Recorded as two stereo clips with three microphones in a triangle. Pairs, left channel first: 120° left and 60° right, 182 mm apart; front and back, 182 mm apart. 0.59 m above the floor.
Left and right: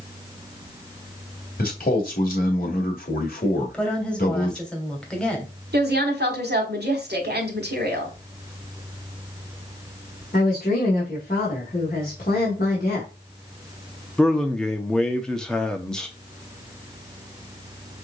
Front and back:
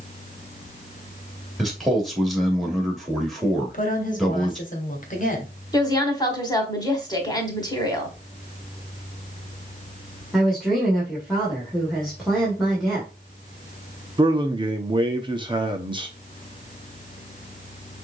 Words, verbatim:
His pulse was then one hundred forty-four. Put on his Double glasses and looked again. Josiana felt herself majestic and material. I was dreaming of your father, who has planned my death. Burlingame waved his hands.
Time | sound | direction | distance
1.6 | a man speaking | 90° left | 2 m
3.6 | a woman speaking | 35° left | 1.5 m
5.7 | a woman speaking | 65° right | 1.7 m
10.3 | a woman speaking | 90° left | 2 m
14.2 | a man speaking | 160° right | 0.8 m